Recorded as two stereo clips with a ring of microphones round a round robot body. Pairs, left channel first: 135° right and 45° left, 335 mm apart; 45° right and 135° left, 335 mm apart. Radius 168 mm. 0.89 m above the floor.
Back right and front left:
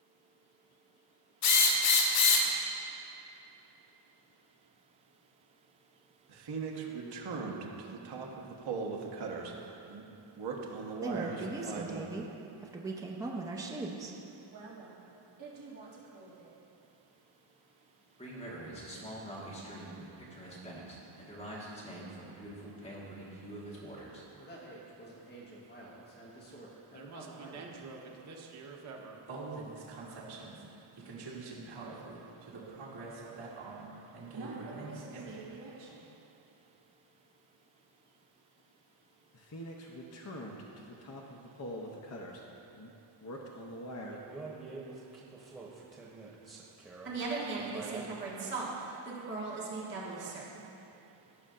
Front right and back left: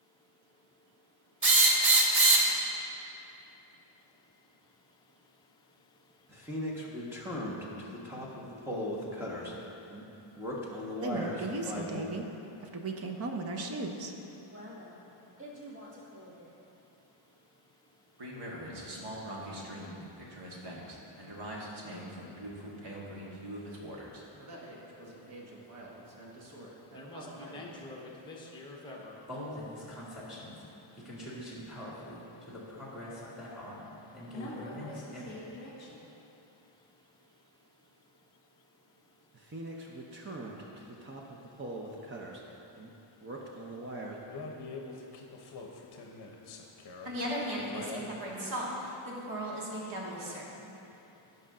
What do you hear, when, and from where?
1.4 s a drill: 170° right, 0.9 m
6.3 s a man speaking: 50° left, 1.2 m
11.0 s a woman speaking: 120° left, 0.6 m
14.5 s a woman speaking: 80° left, 2 m
18.2 s a man speaking: 150° left, 1.5 m
24.4 s a man speaking: 170° left, 1.1 m
26.9 s a man speaking: 25° left, 0.9 m
29.3 s a man speaking: 45° left, 2.5 m
34.3 s a woman speaking: 20° left, 1.6 m
39.3 s a man speaking: 175° right, 0.6 m
44.3 s a man speaking: 35° right, 0.7 m
47.0 s a woman speaking: 105° left, 1.7 m